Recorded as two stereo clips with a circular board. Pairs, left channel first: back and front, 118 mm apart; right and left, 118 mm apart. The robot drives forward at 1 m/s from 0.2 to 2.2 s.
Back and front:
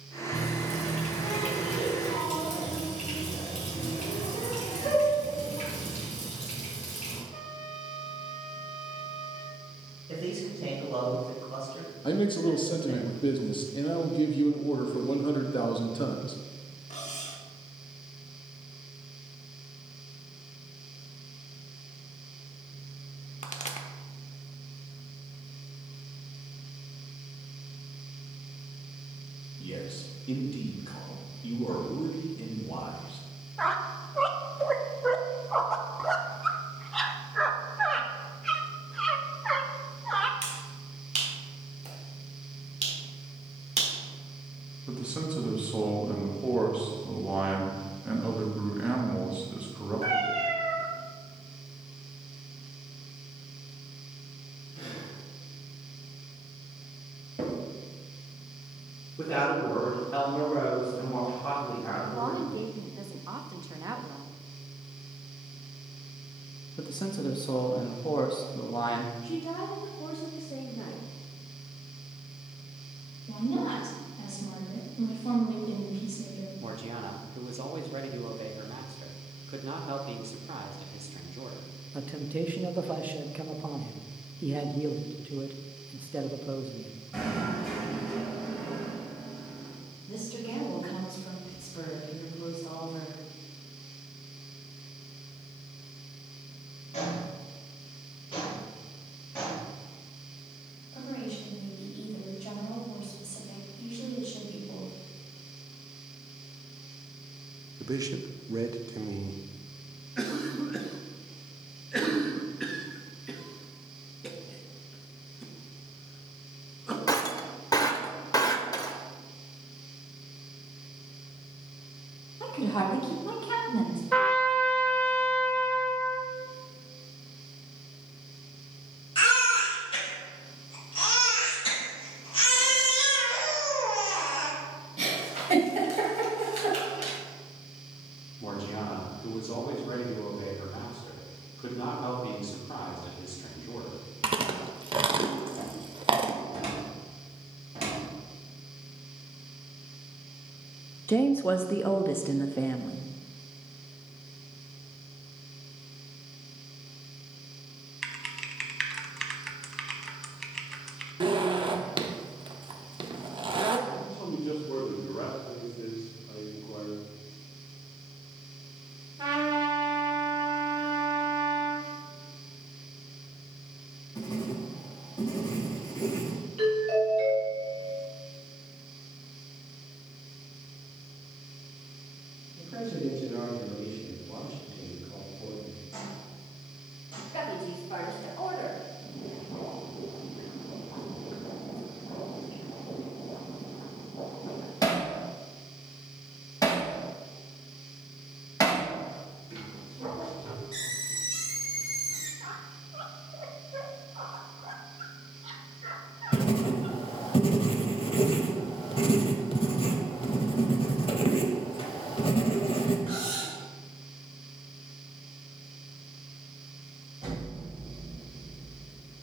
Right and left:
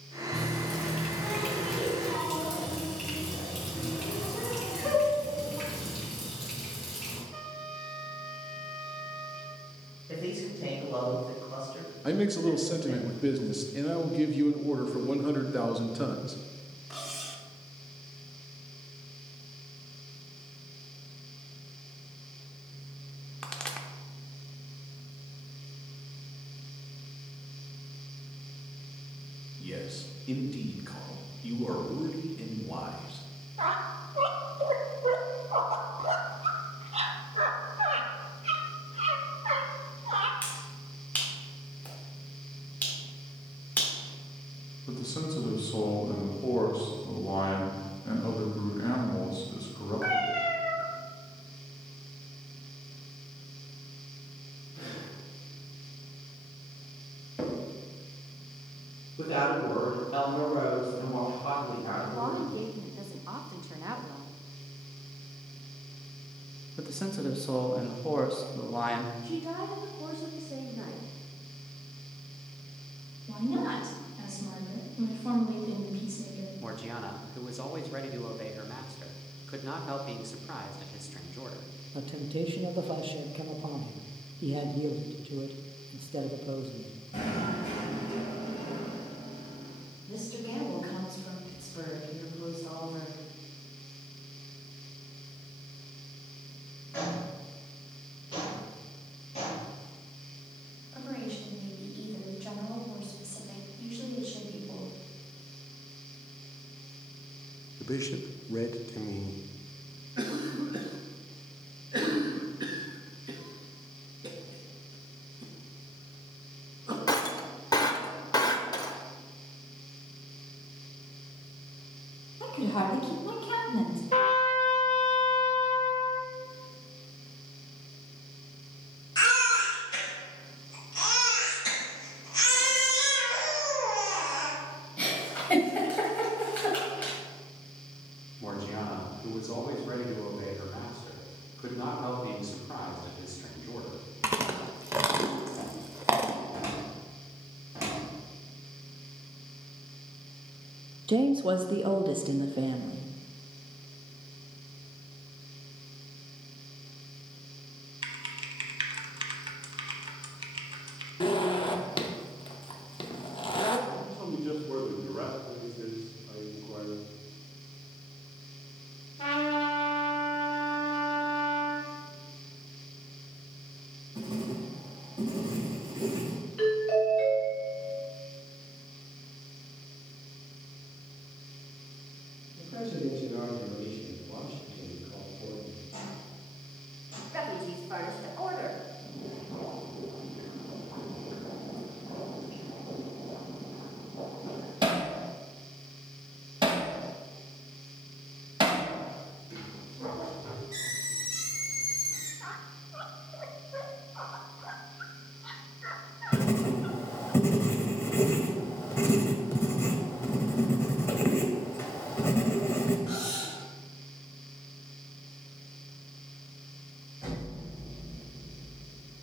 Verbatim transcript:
If these contain globes and clusters. I mix a little sentiment with business, and I will give you an order for one hundred thousand tons. Yes, indeed, Carl. You are worthy and wise. But the sensitive soul in the horse, the lion, and other brute animals is corruptible. Without a word, Eleanor rose and walked haughtily out of the room. Long engagement doesn't often turn out well. But the sensitive soul in the horse, the lion. She died in the course of the same night. Why not? Asked Margaret, who had formerly been peaceable. Morgiana, who was always ready to obey her master, could not help being surprised at his strange order. A temptation of the flesh had come upon him. He had yielded to it instead of opposing it. Mister Gamble comes from Pittsburgh, interposed Oliver. Operation may be either general or specific. Usually it should be both. The bishop read to me. I could hardly keep my countenance. Morgiana, who was always ready to obey her master, could not help being surprised at his strange order. James was the oldest in the family. Tell me just where the giraffe place is, I inquired. The president in our generation in Washington called for me. Refugees first to order.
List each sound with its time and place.
0.3 s a running tap: straight behind, 1.7 m
7.3 s a trumpet: straight behind, 2 m
10.1 s a man speaking: 15° left, 3 m
12.0 s a man speaking: 175° left, 0.8 m
16.9 s cutlery clinking: straight behind, 0.8 m
23.4 s a pop: 175° right, 0.8 m
29.6 s a man speaking: 175° right, 1.3 m
33.6 s a squeak: 95° left, 0.6 m
40.4 s a finger snap: 15° right, 1.6 m
44.9 s a man speaking: 70° right, 1.3 m
50.0 s a cat meowing: 5° right, 3 m
54.7 s breathing: 145° right, 2 m
57.4 s a crack: 5° left, 1.6 m
59.2 s a woman speaking: 110° right, 1.7 m
62.0 s a woman speaking: 45° left, 0.6 m
66.8 s a man speaking: 170° right, 0.6 m
69.2 s a woman speaking: 155° left, 1.0 m
73.3 s a woman speaking: 170° left, 2.5 m
76.6 s a man speaking: straight ahead, 0.9 m
81.9 s a man speaking: 70° left, 0.6 m
87.1 s knocking: 95° right, 2.0 m
90.1 s a woman speaking: 145° right, 2.5 m
96.9 s footsteps: 165° right, 3.5 m; by 99.7 s 100° right, 2.5 m
100.9 s a woman speaking: 175° right, 3.5 m
107.8 s a man speaking: 40° right, 0.5 m
110.2 s a cough: 95° left, 1.1 m
117.1 s breaking glass: 135° right, 0.6 m
122.4 s a woman speaking: 130° right, 1.4 m
124.1 s a trumpet: 100° right, 0.9 m
129.2 s a baby crying: 140° right, 3 m
135.0 s a giggle: 15° right, 2 m
138.4 s a man speaking: 145° right, 2.0 m
144.2 s chewing: 30° left, 0.6 m
145.6 s a cupboard door: 25° left, 2.0 m
151.1 s a woman speaking: 115° left, 0.6 m
158.0 s typing on a keyboard: 95° left, 0.8 m
161.2 s a zipper: 45° right, 0.6 m
163.9 s a man speaking: 165° left, 1.2 m
169.2 s a trumpet: 55° right, 1.2 m
174.2 s writing: 135° left, 1.4 m
176.6 s a doorbell: 10° right, 2.5 m
182.6 s a man speaking: 65° left, 2.5 m
185.9 s footsteps: 115° right, 2.5 m; by 187.2 s 135° right, 2.5 m
187.3 s a woman speaking: 160° left, 1.8 m
189.0 s boiling: 140° right, 3 m
194.8 s hammering: 125° left, 1.1 m
199.5 s a squeak: 30° left, 2 m
202.4 s a squeak: 10° right, 0.8 m
206.3 s writing: 155° right, 0.8 m
213.1 s cutlery clinking: 140° right, 3.5 m
217.2 s an explosion: 25° left, 3.5 m